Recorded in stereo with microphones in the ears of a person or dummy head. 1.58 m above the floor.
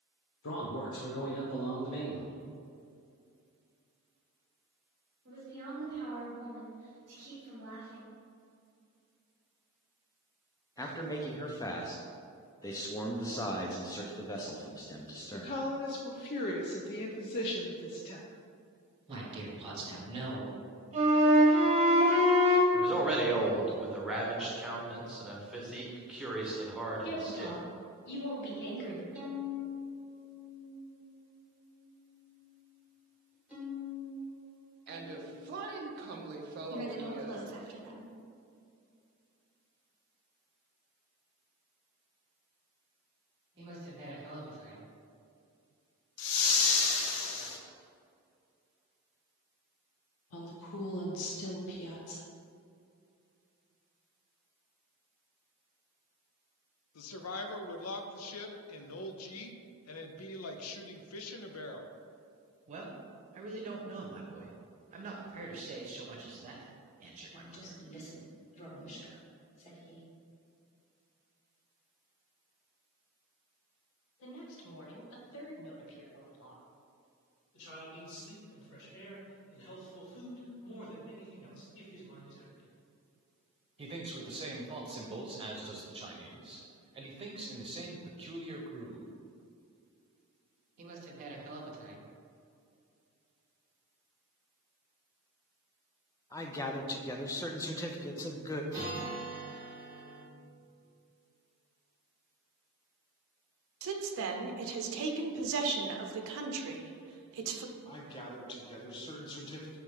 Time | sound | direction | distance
0.4 | a man speaking | 70° left (ahead or behind) | 0.7 m
5.2 | a woman speaking | 55° right (ahead or behind) | 2 m
10.8 | a man speaking | 20° left (ahead or behind) | 0.5 m
15.3 | a woman speaking | 25° left (ahead or behind) | 0.5 m
19.1 | a man speaking | 30° right (ahead or behind) | 1.5 m
20.9 | a flute | 30° right (ahead or behind) | 0.8 m
22.7 | a man speaking | centre (ahead or behind) | 0.9 m
27.0 | a woman speaking | 60° left (ahead or behind) | 1.7 m
29.1 | a violin | 5° right (ahead or behind) | 1.5 m
34.9 | a woman speaking | 50° right (ahead or behind) | 0.9 m
36.7 | a woman speaking | 90° right | 1.3 m
43.6 | a man speaking | 30° right (ahead or behind) | 1.7 m
46.2 | a whoosh | 85° left | 0.9 m
50.3 | a woman speaking | 70° left (ahead or behind) | 0.8 m
57.0 | a woman speaking | 80° left | 0.6 m
62.7 | a man speaking | 35° right (ahead or behind) | 0.8 m
67.3 | a woman speaking | 35° left (ahead or behind) | 1.8 m
74.2 | a woman speaking | 70° left (ahead or behind) | 1.2 m
77.5 | a man speaking | 70° left (ahead or behind) | 2 m
83.8 | a man speaking | 25° right (ahead or behind) | 0.8 m
90.8 | a man speaking | 40° right (ahead or behind) | 1.1 m
96.3 | a man speaking | 15° left (ahead or behind) | 0.5 m
98.7 | a guitar | 15° right (ahead or behind) | 1.8 m
103.8 | a woman speaking | 70° right (ahead or behind) | 0.7 m
107.8 | a man speaking | 25° left (ahead or behind) | 1.0 m